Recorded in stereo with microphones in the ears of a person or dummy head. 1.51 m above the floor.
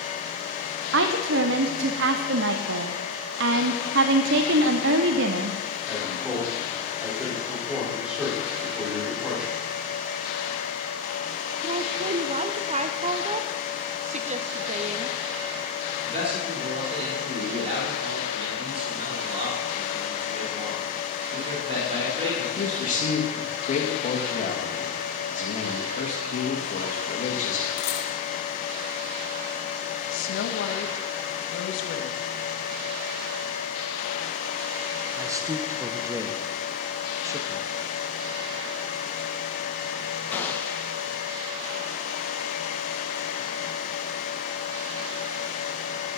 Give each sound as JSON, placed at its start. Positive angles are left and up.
{"t": 0.9, "sound": "a woman speaking", "side_deg": -70, "distance_m": 0.8}
{"t": 5.9, "sound": "a man speaking", "side_deg": -5, "distance_m": 4.5}
{"t": 11.6, "sound": "a woman speaking", "side_deg": -35, "distance_m": 0.7}
{"t": 16.0, "sound": "a man speaking", "side_deg": -35, "distance_m": 4.0}
{"t": 22.6, "sound": "a man speaking", "side_deg": 45, "distance_m": 1.9}
{"t": 27.8, "sound": "a dropped coin", "side_deg": 70, "distance_m": 3.0}
{"t": 30.1, "sound": "a woman speaking", "side_deg": 75, "distance_m": 1.5}
{"t": 35.2, "sound": "a man speaking", "side_deg": -15, "distance_m": 0.8}
{"t": 40.3, "sound": "a gunshot", "side_deg": 10, "distance_m": 1.2}